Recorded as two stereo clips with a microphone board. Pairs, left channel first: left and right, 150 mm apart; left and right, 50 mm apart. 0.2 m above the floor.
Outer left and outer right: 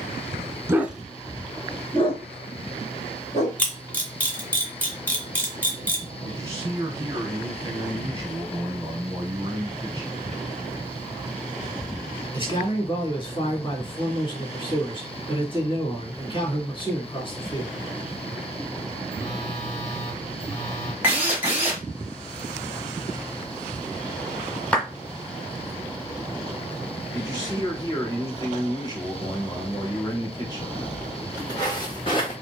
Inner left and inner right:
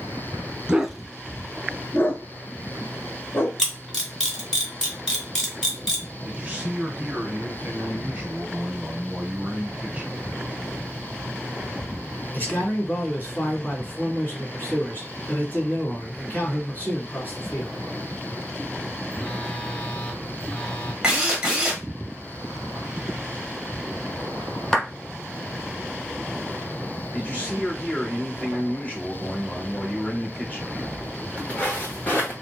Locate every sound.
0.7 s a dog barking: 20° right (ahead or behind), 0.6 m; by 3.5 s 55° left (ahead or behind), 1.7 m
3.6 s a camera shutter: 10° left (ahead or behind), 2.5 m
6.2 s a man speaking: 20° right (ahead or behind), 1.4 m
12.3 s a man speaking: 35° left (ahead or behind), 2.5 m
19.1 s a phone buzzing: 25° left (ahead or behind), 1.7 m
21.0 s a drill: 10° right (ahead or behind), 1.5 m
24.7 s a clap: 10° left (ahead or behind), 1.3 m
27.1 s a man speaking: 30° left (ahead or behind), 2.5 m
30.8 s footsteps: 15° left (ahead or behind), 1.6 m; by 32.3 s 35° left (ahead or behind), 2 m